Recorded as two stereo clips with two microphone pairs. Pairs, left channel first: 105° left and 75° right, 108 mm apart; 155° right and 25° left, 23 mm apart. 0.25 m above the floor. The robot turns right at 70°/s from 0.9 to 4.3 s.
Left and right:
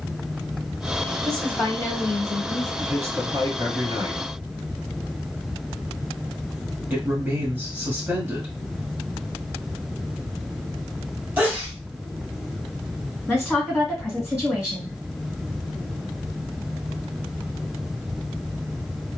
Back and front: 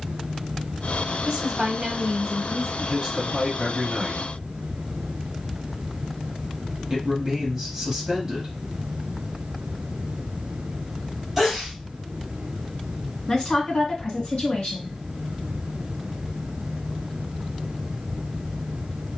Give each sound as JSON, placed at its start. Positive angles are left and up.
{"t": 1.2, "sound": "a woman speaking", "azimuth_deg": 15, "distance_m": 1.5}
{"t": 2.8, "sound": "a man speaking", "azimuth_deg": -135, "distance_m": 1.7}
{"t": 6.9, "sound": "a man speaking", "azimuth_deg": -15, "distance_m": 1.4}
{"t": 11.4, "sound": "a sneeze", "azimuth_deg": -30, "distance_m": 1.2}
{"t": 13.3, "sound": "a woman speaking", "azimuth_deg": -170, "distance_m": 1.6}